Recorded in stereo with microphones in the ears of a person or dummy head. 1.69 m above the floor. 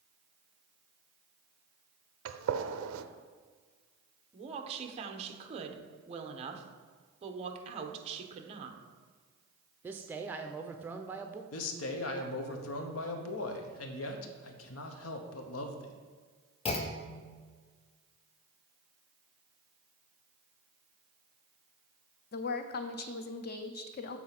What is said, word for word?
Walk she found she could, well enough, but walk out she could not. This day I am overthrown by a boy. This day I am overthrown by a boy, and yet I cannot help but love thee. The work on which he was engaged could only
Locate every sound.
2.2 s a gunshot: 75° right (ahead or behind), 0.6 m
4.3 s a woman speaking: 35° right (ahead or behind), 1.0 m
9.8 s a man speaking: 10° right (ahead or behind), 0.5 m
11.5 s a man speaking: 75° left (ahead or behind), 1.0 m
16.6 s a clunk: 30° left (ahead or behind), 0.6 m
22.3 s a woman speaking: 50° left (ahead or behind), 0.6 m